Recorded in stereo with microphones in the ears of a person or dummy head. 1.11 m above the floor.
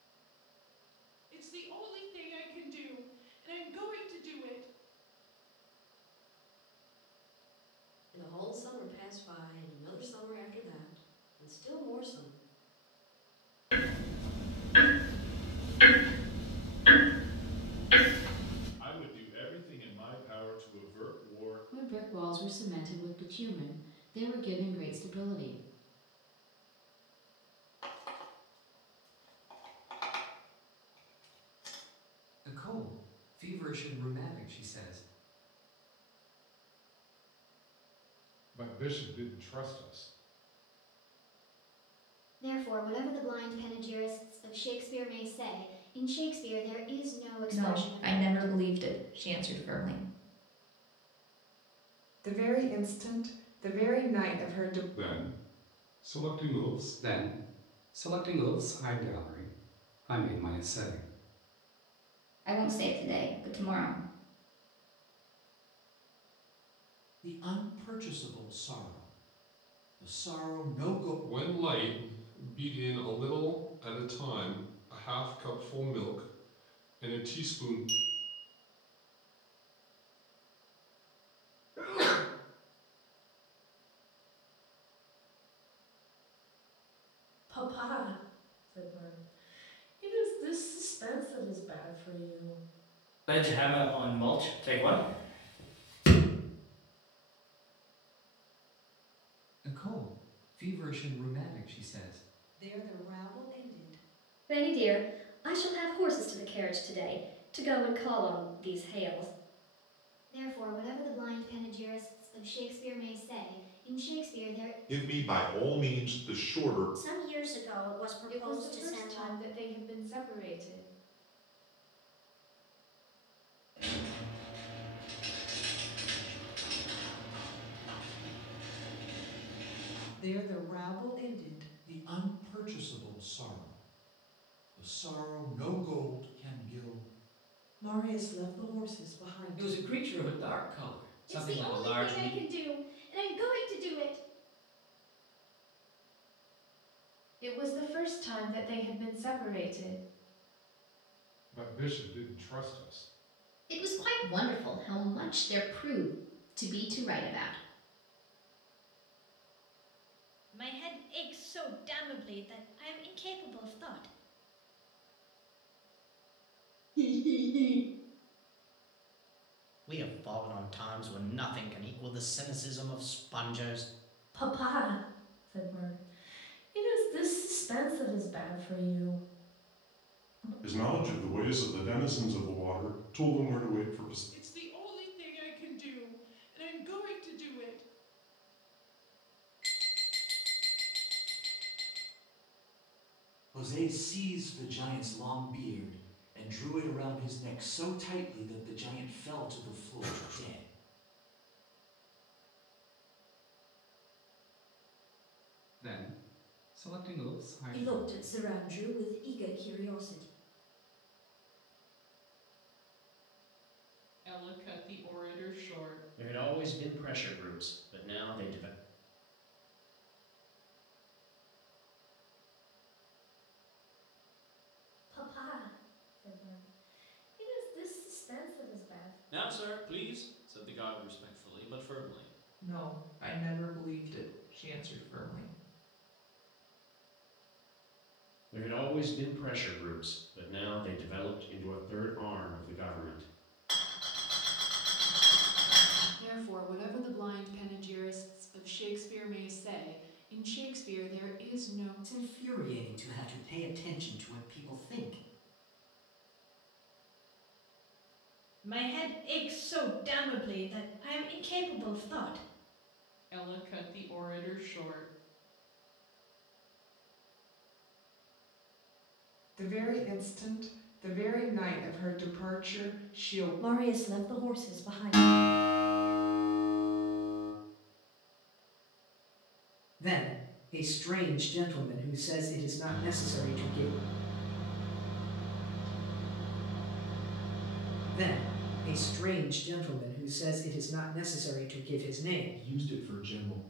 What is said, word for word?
It's the only thing I can do, and I'm going to do it. And the whole summer passed by, and another summer after that, and still more summer. I would do everything in my power to avert war. When brick walls were cemented with bitumen, they were given great stability. A cold, feverish and rheumatic, she says. But Bishop didn't trust us. Therefore, whatever the blind panegyrists of Shakespeare may say, in Shakespeare there is no expression. No, I never believed it, she answered firmly. The very instant, the very night of her de- Then, selecting oaths. Then, selecting oaths high gallery, I made my essay. I won't say it today, but tomorrow. The unpurchasable sorrow. The sorrow no good. When light, beat in a little at a time, a half cupful milk, and a teaspoon. Papa, said Martin, it is this suspense that is bad for you. Sledgehammer on mulch, take one. Nicole, feverish and rheumatic, she says. There the rabble ended. Fanny dear, I shall have horses to the carriage today, to go and call on these Hales. Therefore, whatever the blind panegyrists of Shakespeare may say, in Shakespeare there... Give me by all means the shorter... Some years ago it was proposed it was the to first time that they had been separated. There the rabble ended. The unpurchasable sorrow. The sorrow no gold can gild. Marius left the horses behind. It was a creature of a dark color. Something like a large... It's the only thing I can do, and I'm going to do it. It was the first time that they had been separated. But Bishop didn't trust us. It was quite wonderful how much there proved to be to write about. My head aches so damnably that I am incapable of thought. We have fallen on times when nothing can equal the cynicism of spongers. Papa, said Martin, it is this suspense that is bad for you. His knowledge of the ways of the denizens of the water told him where to wait for us. It's the only thing I can do, and I'm going to do it. Jose seized the giant's long beard and drew it around his neck so tightly that the giant fell to the floor dead. Then, selecting oaths, he looked at Sir Andrew with eager curiosity. Ella cut the orator short. There had always been pressure groups, but now they developed. Papa, said Martin, it is this suspense that is bad. Now, sir, please, said the guide respectfully, but firmly. No, I never believed it, she answered firmly. There had always been pressure groups, but now they developed into a third arm of the government. Therefore, whatever the blind panegyrists of Shakespeare may say, in Shakespeare there is no... It's infuriating to have to pay attention to what people think. My head aches so damnably that I am incapable of thought. Ella cut the orator short. The very instant, the very night of her departure, she... Marius left the horses behind. Then, a strange gentleman who says it is not necessary to give... Then, a strange gentleman who says it is not necessary to give his name. Used it for general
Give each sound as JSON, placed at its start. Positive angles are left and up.
{"t": 1.3, "sound": "a woman speaking", "side_deg": -35, "distance_m": 0.9}
{"t": 8.1, "sound": "a woman speaking", "side_deg": 80, "distance_m": 1.1}
{"t": 13.7, "sound": "ticking", "side_deg": 30, "distance_m": 0.6}
{"t": 18.8, "sound": "a man speaking", "side_deg": 40, "distance_m": 0.6}
{"t": 21.7, "sound": "a woman speaking", "side_deg": -60, "distance_m": 1.4}
{"t": 27.8, "sound": "a running tap", "side_deg": 20, "distance_m": 0.6}
{"t": 32.5, "sound": "a man speaking", "side_deg": -80, "distance_m": 1.0}
{"t": 38.5, "sound": "a man speaking", "side_deg": -5, "distance_m": 1.4}
{"t": 42.4, "sound": "a woman speaking", "side_deg": 20, "distance_m": 0.6}
{"t": 47.5, "sound": "a woman speaking", "side_deg": -40, "distance_m": 0.8}
{"t": 52.2, "sound": "a woman speaking", "side_deg": -55, "distance_m": 0.7}
{"t": 54.9, "sound": "a man speaking", "side_deg": 35, "distance_m": 0.7}
{"t": 57.0, "sound": "a man speaking", "side_deg": -50, "distance_m": 0.9}
{"t": 62.5, "sound": "a woman speaking", "side_deg": -15, "distance_m": 1.3}
{"t": 67.2, "sound": "a woman speaking", "side_deg": 10, "distance_m": 1.4}
{"t": 71.2, "sound": "a man speaking", "side_deg": -5, "distance_m": 1.1}
{"t": 77.9, "sound": "a clink", "side_deg": 0, "distance_m": 0.8}
{"t": 81.8, "sound": "a sneeze", "side_deg": 5, "distance_m": 0.9}
{"t": 87.5, "sound": "a woman speaking", "side_deg": -15, "distance_m": 1.4}
{"t": 93.3, "sound": "hammering", "side_deg": 50, "distance_m": 0.8}
{"t": 99.6, "sound": "a man speaking", "side_deg": 0, "distance_m": 1.6}
{"t": 102.6, "sound": "a woman speaking", "side_deg": -50, "distance_m": 0.9}
{"t": 104.5, "sound": "a woman speaking", "side_deg": -30, "distance_m": 1.2}
{"t": 110.3, "sound": "a woman speaking", "side_deg": 40, "distance_m": 0.8}
{"t": 114.9, "sound": "a man speaking", "side_deg": 5, "distance_m": 1.0}
{"t": 117.0, "sound": "a woman speaking", "side_deg": -35, "distance_m": 0.9}
{"t": 118.3, "sound": "a woman speaking", "side_deg": -5, "distance_m": 1.2}
{"t": 123.8, "sound": "a squeak", "side_deg": -40, "distance_m": 0.9}
{"t": 130.2, "sound": "a woman speaking", "side_deg": 60, "distance_m": 0.6}
{"t": 131.9, "sound": "a woman speaking", "side_deg": -10, "distance_m": 1.4}
{"t": 137.8, "sound": "a woman speaking", "side_deg": 40, "distance_m": 0.9}
{"t": 139.6, "sound": "a man speaking", "side_deg": -30, "distance_m": 0.7}
{"t": 141.3, "sound": "a woman speaking", "side_deg": -45, "distance_m": 0.7}
{"t": 147.4, "sound": "a woman speaking", "side_deg": 10, "distance_m": 1.4}
{"t": 151.5, "sound": "a man speaking", "side_deg": 10, "distance_m": 1.4}
{"t": 153.7, "sound": "a woman speaking", "side_deg": 65, "distance_m": 1.4}
{"t": 160.5, "sound": "a woman speaking", "side_deg": -5, "distance_m": 0.6}
{"t": 167.0, "sound": "laughter", "side_deg": -60, "distance_m": 0.7}
{"t": 169.9, "sound": "a man speaking", "side_deg": 0, "distance_m": 0.7}
{"t": 174.3, "sound": "a woman speaking", "side_deg": -5, "distance_m": 1.5}
{"t": 180.6, "sound": "a man speaking", "side_deg": 5, "distance_m": 0.8}
{"t": 184.3, "sound": "a woman speaking", "side_deg": 40, "distance_m": 0.5}
{"t": 189.6, "sound": "tapping", "side_deg": 0, "distance_m": 0.7}
{"t": 193.5, "sound": "a man speaking", "side_deg": -10, "distance_m": 1.0}
{"t": 200.0, "sound": "breathing", "side_deg": 25, "distance_m": 0.6}
{"t": 205.8, "sound": "a man speaking", "side_deg": 0, "distance_m": 1.5}
{"t": 207.7, "sound": "a woman speaking", "side_deg": 75, "distance_m": 0.8}
{"t": 214.2, "sound": "a woman speaking", "side_deg": -45, "distance_m": 1.2}
{"t": 216.2, "sound": "a man speaking", "side_deg": -55, "distance_m": 0.7}
{"t": 225.1, "sound": "a woman speaking", "side_deg": 35, "distance_m": 1.0}
{"t": 229.3, "sound": "a man speaking", "side_deg": -65, "distance_m": 0.6}
{"t": 232.6, "sound": "a woman speaking", "side_deg": 60, "distance_m": 0.9}
{"t": 238.5, "sound": "a man speaking", "side_deg": 25, "distance_m": 0.6}
{"t": 243.7, "sound": "a rattle", "side_deg": 0, "distance_m": 1.0}
{"t": 246.2, "sound": "a woman speaking", "side_deg": -70, "distance_m": 0.7}
{"t": 252.0, "sound": "a man speaking", "side_deg": 50, "distance_m": 1.3}
{"t": 258.6, "sound": "a woman speaking", "side_deg": -10, "distance_m": 0.7}
{"t": 263.3, "sound": "a woman speaking", "side_deg": 45, "distance_m": 0.5}
{"t": 269.6, "sound": "a woman speaking", "side_deg": 10, "distance_m": 1.4}
{"t": 273.6, "sound": "a woman speaking", "side_deg": -5, "distance_m": 0.8}
{"t": 275.1, "sound": "a guitar", "side_deg": 35, "distance_m": 0.7}
{"t": 280.0, "sound": "a man speaking", "side_deg": 10, "distance_m": 1.1}
{"t": 282.9, "sound": "a microwave", "side_deg": -10, "distance_m": 1.2}
{"t": 288.1, "sound": "a man speaking", "side_deg": -10, "distance_m": 0.7}
{"t": 292.6, "sound": "a man speaking", "side_deg": -30, "distance_m": 0.9}